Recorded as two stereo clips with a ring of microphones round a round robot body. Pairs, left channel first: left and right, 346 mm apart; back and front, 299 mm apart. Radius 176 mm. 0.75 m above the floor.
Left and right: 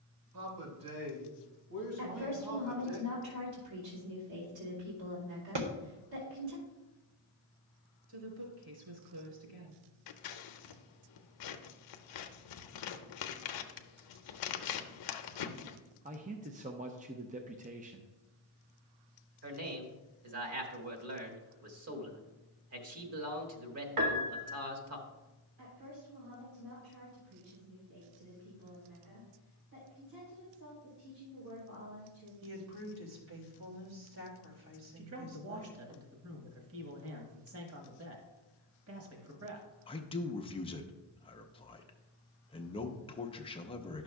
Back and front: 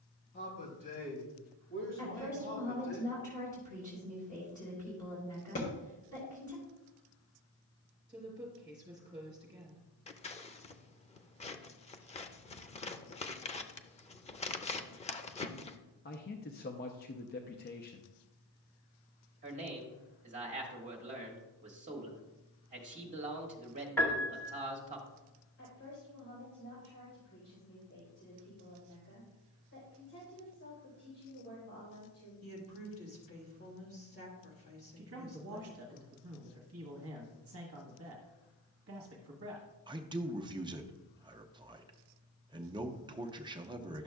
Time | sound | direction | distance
0.3 | a man speaking | 115° right | 3.5 m
2.0 | a woman speaking | 100° right | 2.5 m
5.5 | a thud | 110° right | 1.1 m
8.1 | a woman speaking | 75° right | 3 m
10.1 | scissors | 110° left | 0.6 m
16.1 | a man speaking | 145° right | 0.6 m
19.4 | a man speaking | 60° right | 1.3 m
24.0 | a piano | 95° right | 1.4 m
25.6 | a woman speaking | 135° right | 3 m
32.4 | a woman speaking | 115° right | 3 m
35.0 | a man speaking | 45° right | 1.1 m
39.9 | a man speaking | 45° left | 0.6 m